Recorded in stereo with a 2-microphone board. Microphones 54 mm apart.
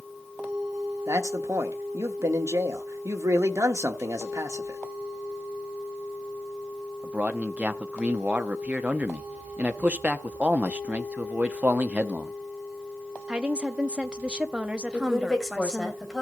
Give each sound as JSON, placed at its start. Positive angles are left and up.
{"t": 1.1, "sound": "a man speaking", "side_deg": -60, "distance_m": 1.3}
{"t": 7.0, "sound": "a man speaking", "side_deg": -25, "distance_m": 1.0}
{"t": 13.3, "sound": "a woman speaking", "side_deg": -15, "distance_m": 0.9}
{"t": 14.9, "sound": "a woman speaking", "side_deg": 0, "distance_m": 3.5}